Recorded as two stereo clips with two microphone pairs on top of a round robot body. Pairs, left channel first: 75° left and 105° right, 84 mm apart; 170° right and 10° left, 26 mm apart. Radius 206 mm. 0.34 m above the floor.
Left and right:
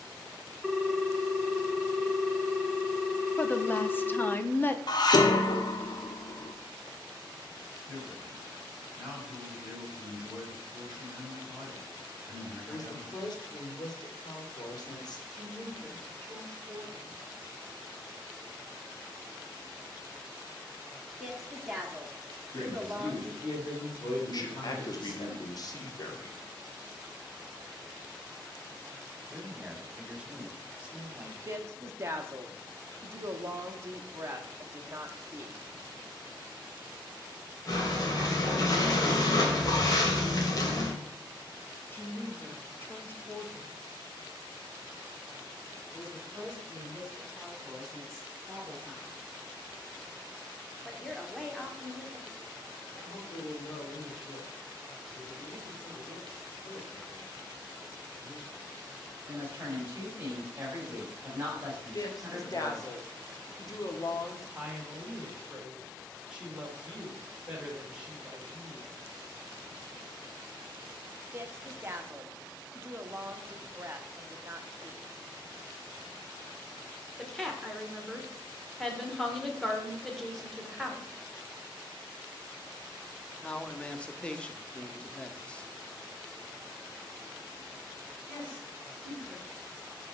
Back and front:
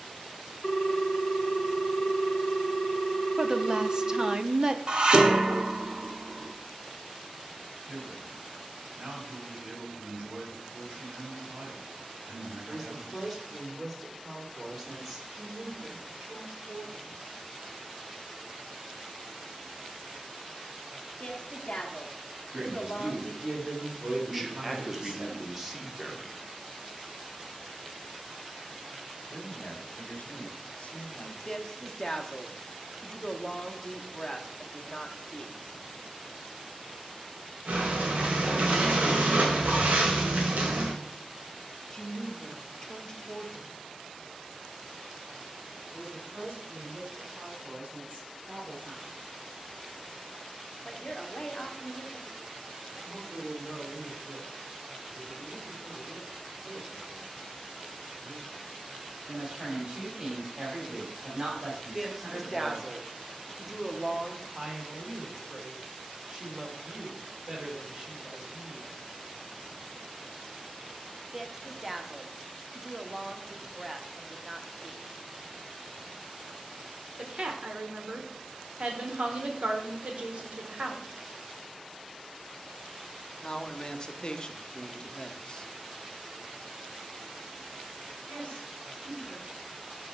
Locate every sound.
0.6 s a ringtone: straight behind, 0.9 m
3.4 s a woman speaking: 20° left, 0.9 m
4.9 s dishes clattering: 55° left, 1.0 m
7.9 s a man speaking: 20° right, 3.5 m
12.7 s a woman speaking: 95° left, 2 m
15.3 s a woman speaking: straight ahead, 3 m
21.2 s a woman speaking: 175° left, 1.4 m
22.5 s a man speaking: 60° left, 3 m
24.3 s a man speaking: 90° left, 1.7 m
29.3 s a man speaking: straight behind, 1.6 m
31.4 s a woman speaking: 100° right, 1.2 m
37.7 s breathing: 30° left, 2 m
41.9 s a woman speaking: 130° left, 1.3 m
45.9 s a woman speaking: 15° right, 3.5 m
50.9 s a woman speaking: 170° left, 1.6 m
52.9 s a man speaking: 70° left, 3 m
59.3 s a woman speaking: 45° right, 3.5 m
61.9 s a woman speaking: 95° left, 1.3 m
64.5 s a woman speaking: 35° right, 2 m
71.3 s a woman speaking: 65° right, 1.2 m
77.2 s a woman speaking: 15° right, 1.6 m
83.4 s a man speaking: 155° left, 0.9 m
88.3 s a woman speaking: 5° right, 4 m